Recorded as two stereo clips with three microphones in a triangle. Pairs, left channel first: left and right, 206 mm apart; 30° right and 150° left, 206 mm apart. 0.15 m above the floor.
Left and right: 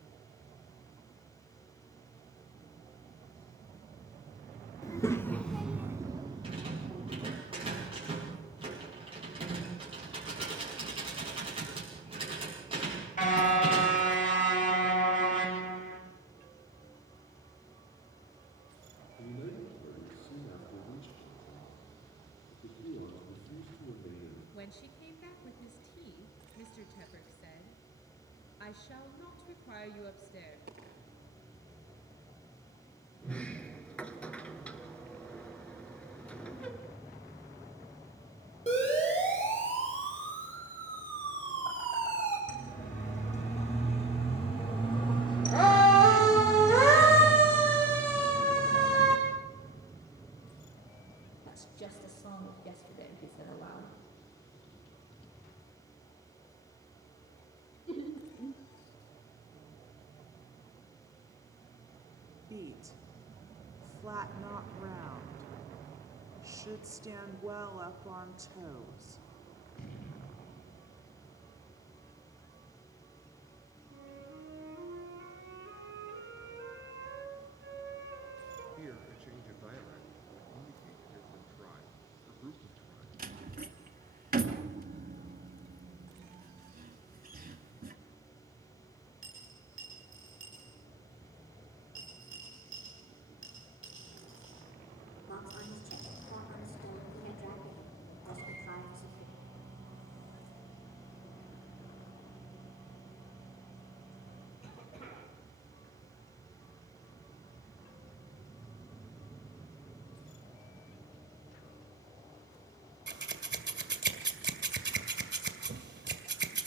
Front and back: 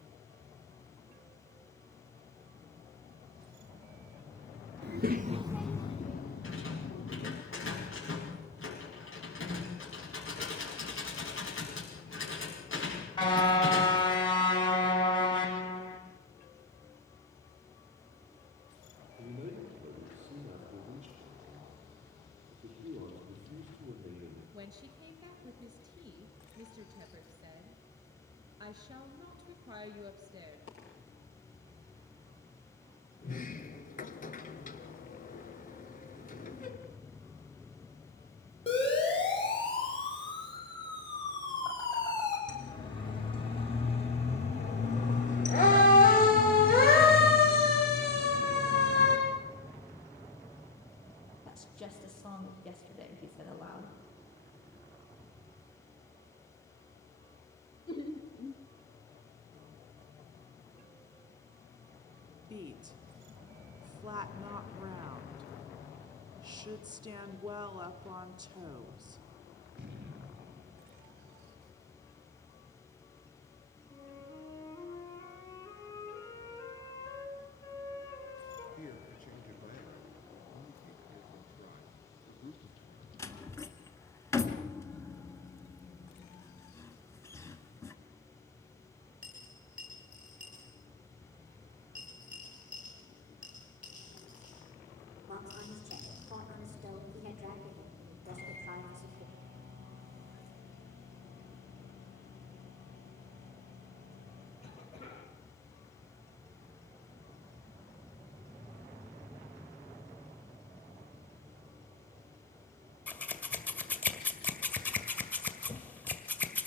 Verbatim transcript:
When she came back with his tea, Mister Tepper said, "I shall not require you upstairs." That's just a song of yesterday, he said aloud. Beat, flat not round, should stand well up on toes. Here, a change of dialect indicates different tribe, or group of tribes. Marks on his chest, fought on a stone he had dragged with him, desperate cry for security.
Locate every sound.
4.8 s a child speaking: 160° left, 1.1 m; by 7.4 s 25° right, 2 m
6.4 s a rattle: 25° right, 7 m
13.2 s a car horn: 40° left, 4 m
19.2 s a man speaking: 100° left, 4.5 m
24.5 s a woman speaking: 85° left, 3 m
30.7 s a dropped coin: 50° right, 7 m
33.2 s a sliding door: 5° left, 1.5 m
38.7 s a siren: 30° left, 8.5 m; by 42.4 s 45° left, 7.5 m
42.5 s a siren: 40° left, 6 m; by 49.2 s straight ahead, 7 m
51.5 s a woman speaking: 55° left, 5.5 m
57.9 s laughter: 35° left, 2.5 m
62.5 s a woman speaking: 155° right, 1.4 m
68.6 s a gunshot: 120° left, 3 m
73.9 s a flute: 95° right, 4 m
78.8 s a man speaking: 5° right, 2.5 m
83.2 s a door slam: 100° right, 1.7 m
89.2 s a dropped coin: 100° left, 9.5 m
95.3 s a woman speaking: 95° left, 7.5 m
98.2 s a microwave: 15° left, 7.5 m
104.6 s a cough: 30° left, 9.5 m
113.1 s scissors: 110° right, 1.9 m